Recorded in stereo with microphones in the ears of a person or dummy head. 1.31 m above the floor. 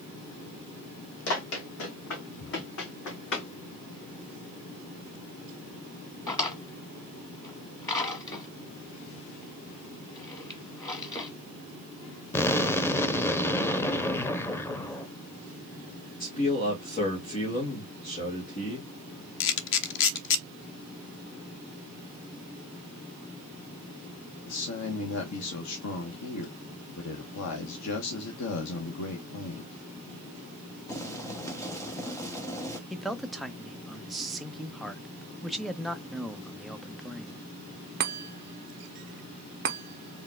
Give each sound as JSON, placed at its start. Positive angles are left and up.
{"t": 1.3, "sound": "running footsteps", "side_deg": 60, "distance_m": 2.5}
{"t": 6.3, "sound": "a drawer", "side_deg": 15, "distance_m": 0.9}
{"t": 12.3, "sound": "an explosion", "side_deg": 10, "distance_m": 0.6}
{"t": 16.2, "sound": "a man speaking", "side_deg": 45, "distance_m": 1.8}
{"t": 19.4, "sound": "a camera shutter", "side_deg": 60, "distance_m": 0.9}
{"t": 24.5, "sound": "a man speaking", "side_deg": 90, "distance_m": 1.1}
{"t": 30.9, "sound": "boiling", "side_deg": 15, "distance_m": 0.9}
{"t": 32.9, "sound": "a man speaking", "side_deg": 5, "distance_m": 0.6}
{"t": 38.0, "sound": "a chime", "side_deg": -45, "distance_m": 0.8}